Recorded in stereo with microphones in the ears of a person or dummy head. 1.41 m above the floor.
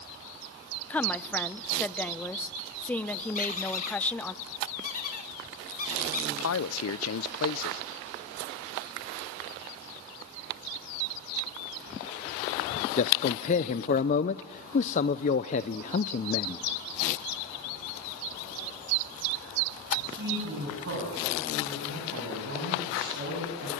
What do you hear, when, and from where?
0.9 s a woman speaking: 5° left (ahead or behind), 0.8 m
3.4 s a squeak: 50° left (ahead or behind), 3 m
6.3 s a man speaking: 70° left (ahead or behind), 0.7 m
13.0 s a man speaking: 35° left (ahead or behind), 0.7 m
19.9 s a man speaking: 65° right (ahead or behind), 7.5 m